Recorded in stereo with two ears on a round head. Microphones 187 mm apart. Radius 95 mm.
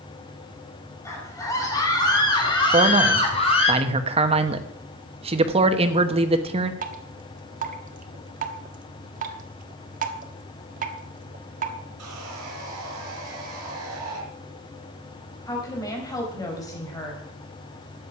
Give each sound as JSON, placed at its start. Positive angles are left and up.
{"t": 1.1, "sound": "a scream", "side_deg": 15, "distance_m": 6.0}
{"t": 2.7, "sound": "a man speaking", "side_deg": -30, "distance_m": 1.2}
{"t": 6.8, "sound": "dripping", "side_deg": -40, "distance_m": 1.4}
{"t": 12.0, "sound": "sawing", "side_deg": -85, "distance_m": 4.0}
{"t": 15.5, "sound": "a woman speaking", "side_deg": 15, "distance_m": 5.0}